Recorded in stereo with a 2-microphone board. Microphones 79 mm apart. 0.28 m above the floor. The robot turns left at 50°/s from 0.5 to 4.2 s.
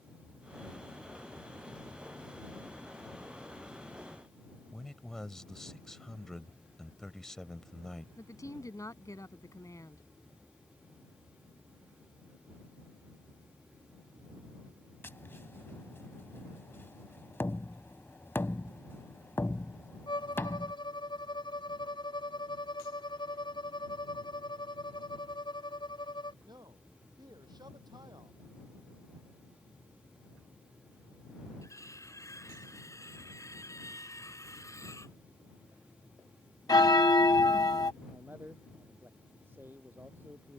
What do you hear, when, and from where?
4.7 s a man speaking: 5° left (ahead or behind)
8.2 s a woman speaking: 45° left (ahead or behind)
15.0 s tapping: 30° left (ahead or behind)
20.1 s a violin: 80° left
26.4 s a man speaking: 65° right (ahead or behind)
31.6 s cutlery clinking: 40° left (ahead or behind)
36.7 s a bell: 55° left (ahead or behind)
38.1 s a man speaking: 25° right (ahead or behind)